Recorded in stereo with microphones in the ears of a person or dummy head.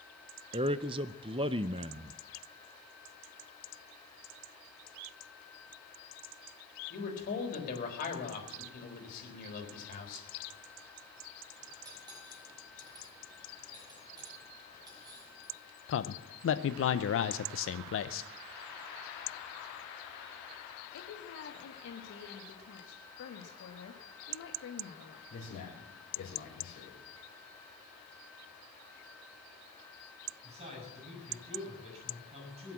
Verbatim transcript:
Eric is a bloody man. You were told that there were high rocks looking over the sea near Loki's house. Come, let me blind your eyes at the same place. If you had an empty and detached furnace boiler, you might bring that up. This man is like history. Besides, the weekly food dish will come too.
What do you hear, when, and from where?
0.5 s a man speaking: 25° right (ahead or behind), 0.6 m
6.9 s a man speaking: 50° left (ahead or behind), 4 m
11.8 s cutlery clinking: 20° right (ahead or behind), 5 m
15.9 s a man speaking: 60° left (ahead or behind), 0.7 m
20.9 s a woman speaking: 60° left (ahead or behind), 1.5 m
25.3 s a man speaking: 45° left (ahead or behind), 4 m
30.4 s a man speaking: 30° right (ahead or behind), 8.5 m